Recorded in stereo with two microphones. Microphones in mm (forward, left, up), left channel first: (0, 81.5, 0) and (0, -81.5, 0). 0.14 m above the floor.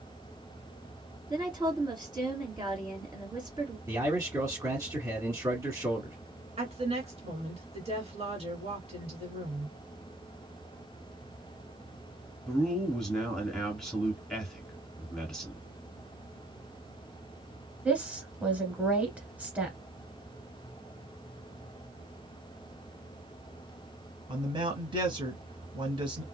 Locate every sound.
1.3 s a woman speaking: 30° right (ahead or behind), 2 m
3.9 s a man speaking: 20° right (ahead or behind), 1.3 m
6.6 s a woman speaking: 45° right (ahead or behind), 1.8 m
12.5 s a man speaking: 5° left (ahead or behind), 1.7 m
17.9 s a woman speaking: 10° right (ahead or behind), 1.1 m
24.3 s a man speaking: 30° right (ahead or behind), 1.4 m